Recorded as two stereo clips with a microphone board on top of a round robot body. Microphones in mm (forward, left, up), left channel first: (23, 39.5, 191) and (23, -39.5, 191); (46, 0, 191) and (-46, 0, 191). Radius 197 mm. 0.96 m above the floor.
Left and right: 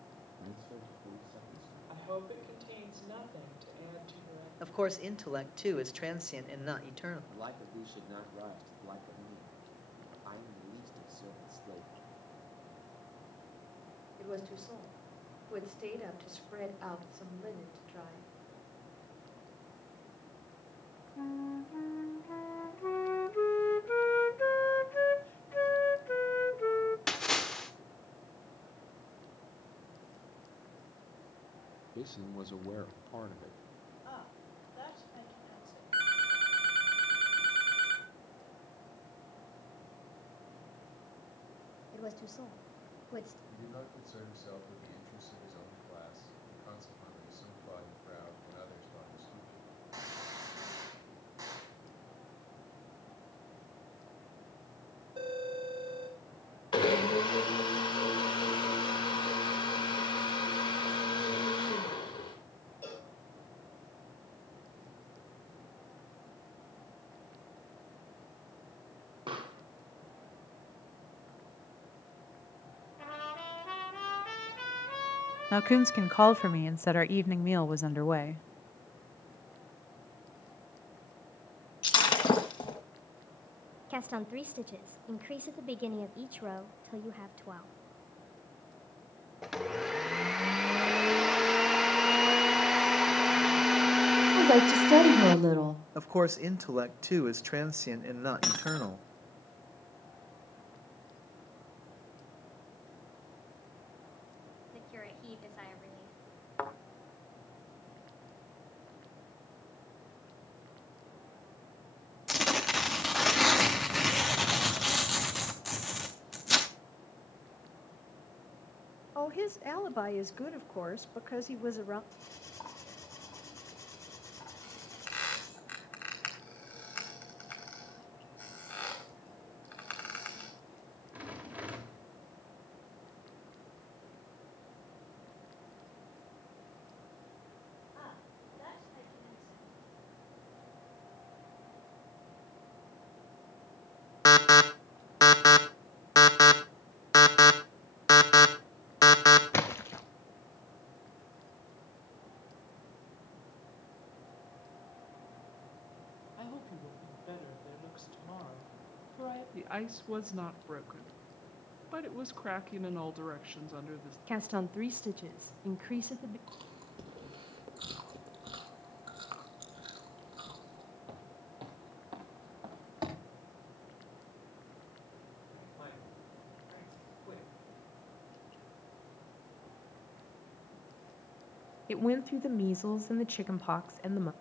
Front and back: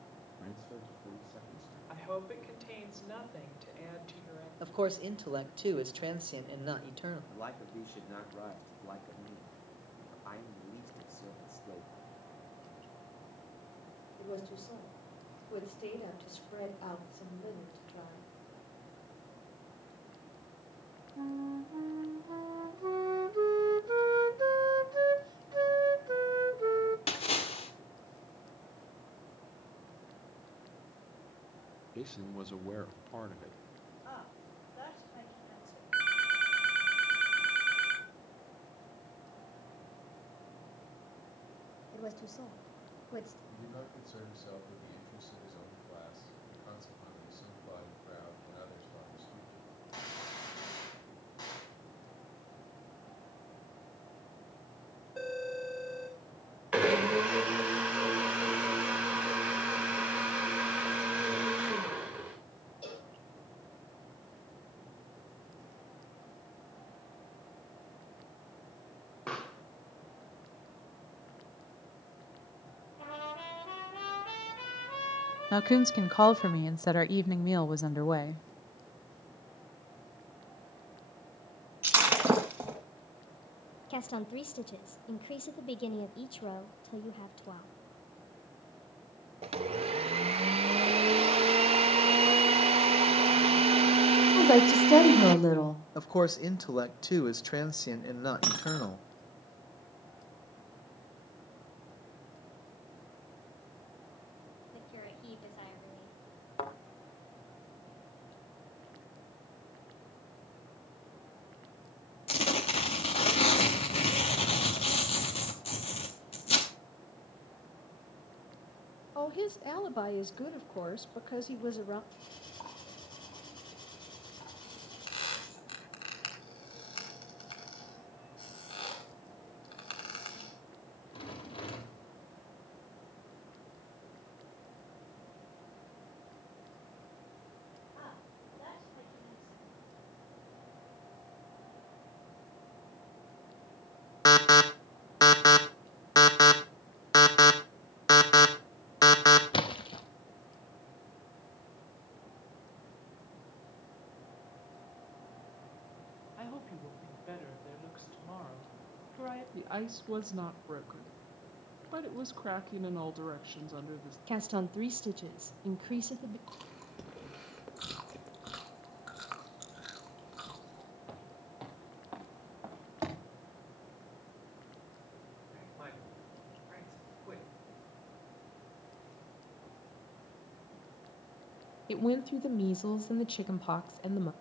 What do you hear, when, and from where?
0.4 s a man speaking: 85° right, 1.5 m; by 1.8 s 95° right, 2.5 m
1.9 s a woman speaking: 85° right, 4.5 m
4.6 s a man speaking: 170° right, 1.6 m
7.3 s a man speaking: 65° right, 2.5 m
14.2 s a woman speaking: 10° right, 4.5 m
21.2 s a flute: 150° left, 0.9 m
27.1 s a splash: 5° left, 1.2 m
31.9 s a man speaking: 80° left, 1.5 m
34.0 s a woman speaking: 60° left, 6 m
35.9 s a phone ringing: 105° right, 1.0 m
41.9 s a woman speaking: 50° left, 2 m
43.5 s a man speaking: 45° left, 6 m
49.9 s a gunshot: 45° right, 4 m
55.2 s a phone ringing: 95° right, 4 m
56.7 s a blender: 105° left, 5.5 m
62.8 s a cowbell: 25° left, 5.5 m
69.3 s a pop: 80° right, 1.0 m
73.0 s a trumpet: 10° left, 9.5 m
75.5 s a woman speaking: 35° left, 0.6 m
81.8 s breaking glass: 115° left, 2 m
83.9 s a woman speaking: 20° right, 1.0 m
89.4 s a blender: 175° right, 0.7 m
94.3 s a woman speaking: 55° right, 2 m
96.0 s a man speaking: 40° right, 1.1 m
98.4 s breaking glass: 10° left, 0.8 m
104.7 s a woman speaking: 10° left, 3.5 m
106.6 s a thud: 20° left, 1.9 m
112.3 s tearing paper: straight ahead, 0.5 m
119.2 s a woman speaking: 30° left, 1.3 m
122.1 s cutlery clinking: 35° left, 3 m
124.6 s a squeak: 20° left, 4.5 m
131.1 s a rattle: 20° right, 3 m
137.9 s a woman speaking: 40° left, 5 m
144.2 s an alarm: 45° left, 1.5 m
149.5 s a splash: 30° left, 1.1 m
156.4 s a woman speaking: 75° left, 3 m
159.5 s a woman speaking: 165° right, 1.1 m
164.3 s a woman speaking: 160° right, 1.0 m
166.5 s chewing: 95° right, 2.5 m
171.1 s footsteps: 75° right, 1.2 m; by 173.2 s 120° right, 2 m
175.5 s a man speaking: 95° left, 5.5 m
181.9 s a woman speaking: 25° left, 0.7 m